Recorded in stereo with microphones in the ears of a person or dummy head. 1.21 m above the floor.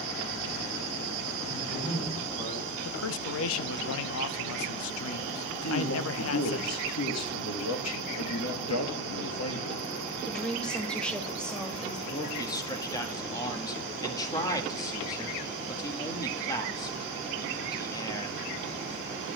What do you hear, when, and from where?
1.5 s a man speaking: 45° left (ahead or behind), 5 m; by 2.6 s 40° left (ahead or behind), 5 m
2.9 s a man speaking: 75° left (ahead or behind), 0.7 m
5.6 s a man speaking: 80° left, 2 m
10.2 s a woman speaking: centre (ahead or behind), 1.7 m
12.1 s a man speaking: 20° left (ahead or behind), 1.6 m